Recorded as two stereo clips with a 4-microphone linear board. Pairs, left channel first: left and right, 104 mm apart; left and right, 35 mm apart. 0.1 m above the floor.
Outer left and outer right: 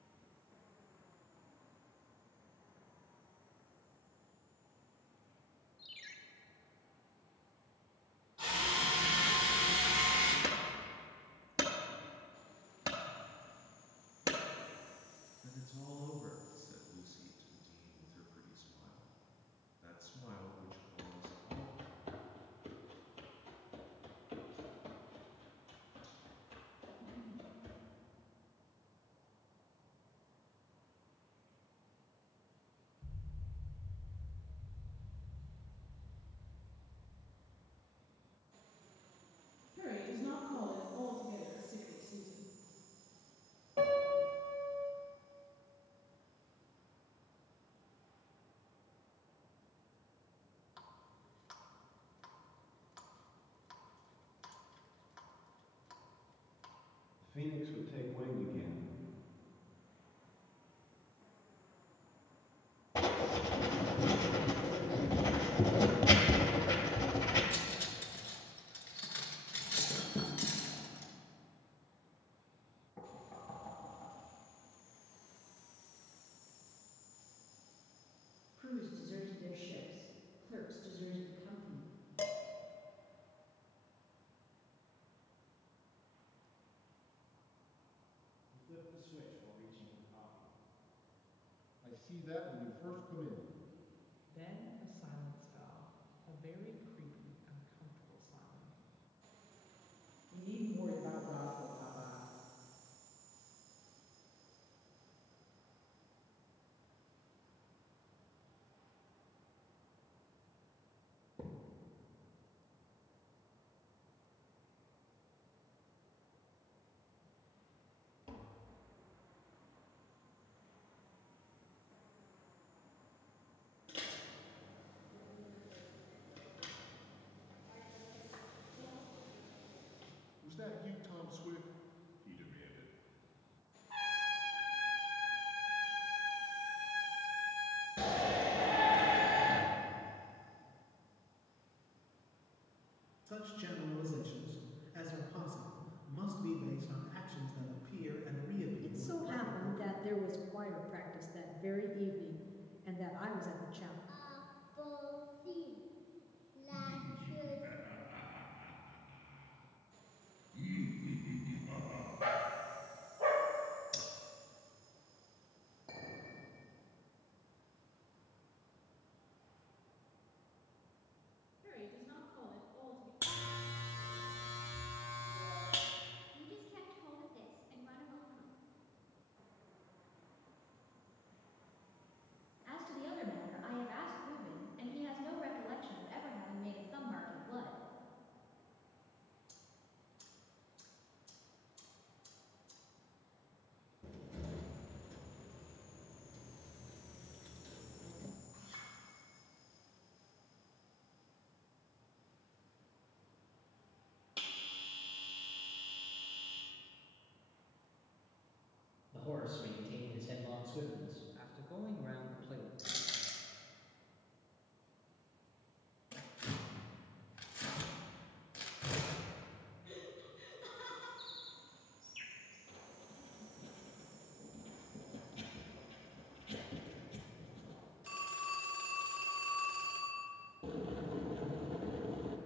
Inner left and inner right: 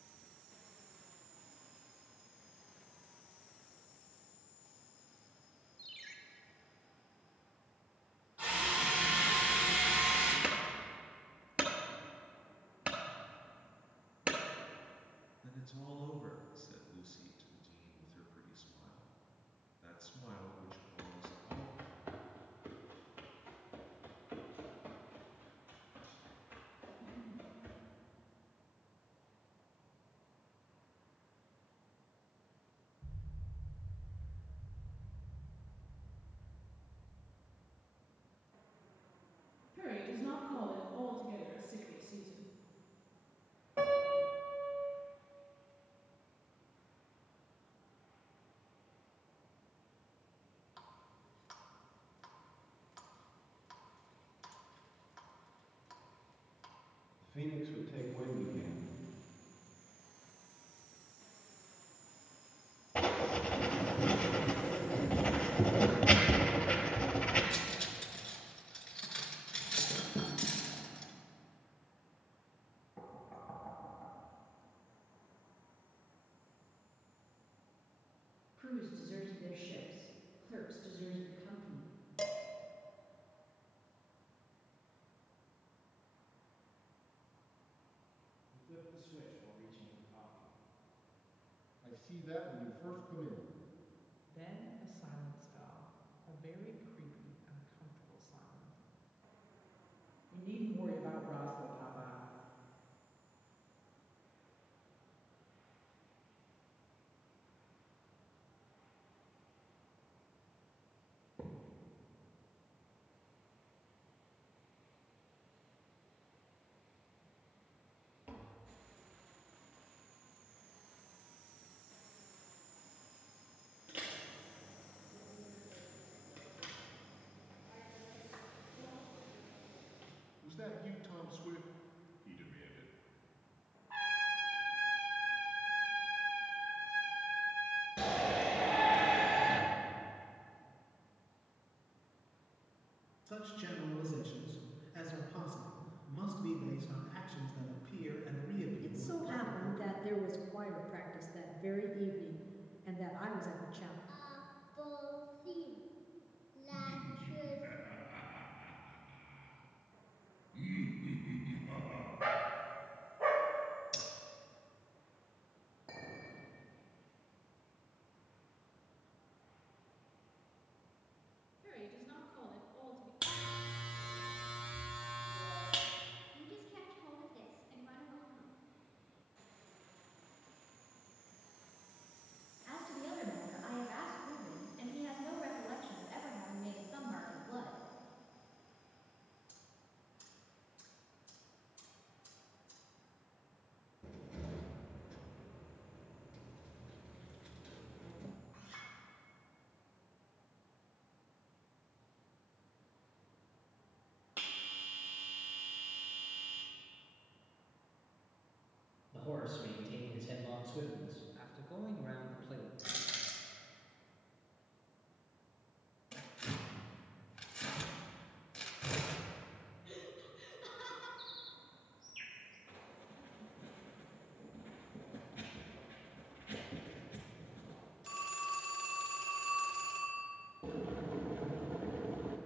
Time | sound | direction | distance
5.8 | a ringtone | 5° left (ahead or behind) | 0.8 m
8.4 | a drill | 50° right (ahead or behind) | 3 m
10.4 | a clunk | 35° right (ahead or behind) | 0.8 m
15.4 | a man speaking | 25° left (ahead or behind) | 1.1 m
20.7 | footsteps | 85° right | 0.6 m
26.9 | a giggle | 35° right (ahead or behind) | 1.1 m
33.0 | an explosion | 15° right (ahead or behind) | 2 m
39.7 | a woman speaking | 40° right (ahead or behind) | 2.5 m
43.8 | a piano | 70° right (ahead or behind) | 1.5 m
50.8 | a running tap | 10° right (ahead or behind) | 0.8 m
57.2 | a man speaking | 5° right (ahead or behind) | 3 m
63.0 | writing | 30° left (ahead or behind) | 0.9 m
67.5 | cutlery clinking | 20° left (ahead or behind) | 0.9 m
73.0 | knocking | 5° left (ahead or behind) | 1.6 m
78.6 | a woman speaking | 35° right (ahead or behind) | 1.6 m
82.2 | dishes clattering | 20° left (ahead or behind) | 0.8 m
88.5 | a man speaking | 20° right (ahead or behind) | 1.6 m
91.8 | a man speaking | centre (ahead or behind) | 1.6 m
94.3 | a woman speaking | 15° right (ahead or behind) | 1.4 m
100.3 | a woman speaking | 60° right (ahead or behind) | 2.5 m
111.4 | a thud | 50° right (ahead or behind) | 1.9 m
118.3 | tapping | 55° right (ahead or behind) | 0.8 m
123.9 | dishes clattering | 55° right (ahead or behind) | 1.7 m
130.4 | a man speaking | 30° right (ahead or behind) | 1.2 m
133.9 | a trumpet | 65° right (ahead or behind) | 1.0 m
138.0 | a shout | 20° right (ahead or behind) | 1.8 m
143.3 | a man speaking | 20° right (ahead or behind) | 1.6 m
148.8 | a woman speaking | 10° right (ahead or behind) | 1.1 m
154.1 | singing | 20° left (ahead or behind) | 1.0 m
156.7 | laughter | 30° right (ahead or behind) | 1.7 m
162.2 | a dog barking | 65° right (ahead or behind) | 1.8 m
163.9 | breathing | centre (ahead or behind) | 1.7 m
165.9 | a clink | 40° right (ahead or behind) | 2.5 m
171.6 | a woman speaking | 20° left (ahead or behind) | 1.8 m
173.2 | a buzzer | 25° right (ahead or behind) | 1.0 m
176.3 | a woman speaking | 15° right (ahead or behind) | 1.1 m
182.7 | a woman speaking | 10° right (ahead or behind) | 1.6 m
189.5 | ticking | 60° right (ahead or behind) | 2.0 m
194.0 | a cupboard door | 25° right (ahead or behind) | 1.1 m
198.5 | a clink | 60° right (ahead or behind) | 2.5 m
204.4 | a bell | 60° right (ahead or behind) | 1.2 m
209.1 | a man speaking | 15° right (ahead or behind) | 2.5 m
211.3 | a man speaking | 15° right (ahead or behind) | 1.6 m
212.8 | crushing | 50° right (ahead or behind) | 1.0 m
216.1 | tearing paper | 20° left (ahead or behind) | 1.2 m
219.8 | laughter | 20° left (ahead or behind) | 1.4 m
221.2 | a bird | 5° left (ahead or behind) | 0.7 m
222.7 | writing | 65° right (ahead or behind) | 2.5 m
228.0 | a phone ringing | 20° right (ahead or behind) | 1.1 m
230.6 | boiling | 60° right (ahead or behind) | 0.7 m